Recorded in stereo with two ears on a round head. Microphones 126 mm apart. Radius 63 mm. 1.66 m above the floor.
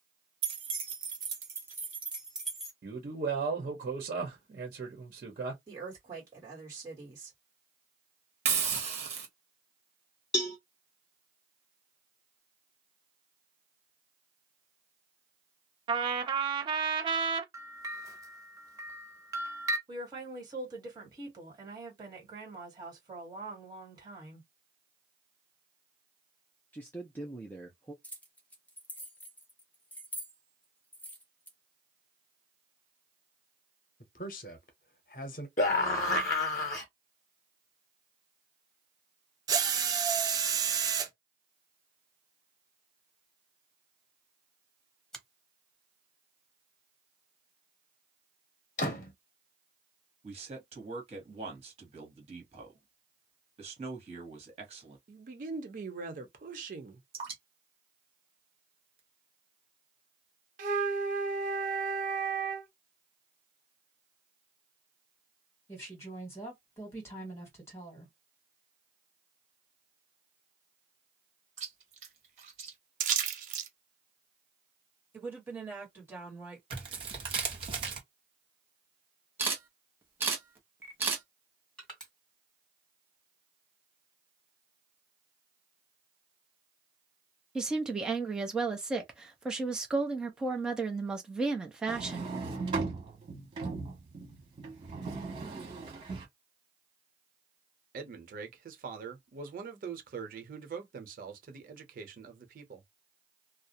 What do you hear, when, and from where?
0.4 s keys jangling: 40° right (ahead or behind), 0.8 m; by 2.7 s centre (ahead or behind), 1.3 m
2.8 s a man speaking: 60° right (ahead or behind), 0.9 m
5.7 s a woman speaking: 25° right (ahead or behind), 1.3 m
8.4 s a hiss: 45° right (ahead or behind), 1.1 m
10.3 s a cowbell: 25° left (ahead or behind), 1.4 m
15.9 s a trumpet: 35° right (ahead or behind), 0.5 m
17.5 s a bell: 25° right (ahead or behind), 0.5 m
19.9 s a woman speaking: 25° right (ahead or behind), 1.5 m
26.7 s a man speaking: 15° left (ahead or behind), 0.5 m
28.0 s keys jangling: 10° left (ahead or behind), 0.6 m
34.0 s a man speaking: 65° left (ahead or behind), 0.7 m
35.6 s a scream: 55° left (ahead or behind), 0.6 m
39.5 s a drill: 25° right (ahead or behind), 0.5 m
45.1 s a finger snap: 5° left (ahead or behind), 0.7 m
48.8 s a door slam: 60° left (ahead or behind), 0.7 m
50.2 s a man speaking: 45° right (ahead or behind), 1.3 m
55.1 s a woman speaking: 60° right (ahead or behind), 0.8 m
57.1 s dripping: 35° right (ahead or behind), 1.2 m
60.6 s a flute: 60° right (ahead or behind), 0.8 m
65.7 s a woman speaking: 20° left (ahead or behind), 1.4 m
71.6 s chewing: 50° right (ahead or behind), 1.1 m
73.0 s a splash: 60° right (ahead or behind), 0.7 m
75.1 s a woman speaking: 15° right (ahead or behind), 1.3 m
76.7 s tearing paper: 35° right (ahead or behind), 0.9 m
79.4 s a camera shutter: 15° right (ahead or behind), 0.8 m
81.8 s crushing: 5° left (ahead or behind), 2.0 m
87.5 s a woman speaking: 5° right (ahead or behind), 0.5 m
91.9 s a sliding door: 35° right (ahead or behind), 1.5 m
97.9 s a man speaking: 65° right (ahead or behind), 0.8 m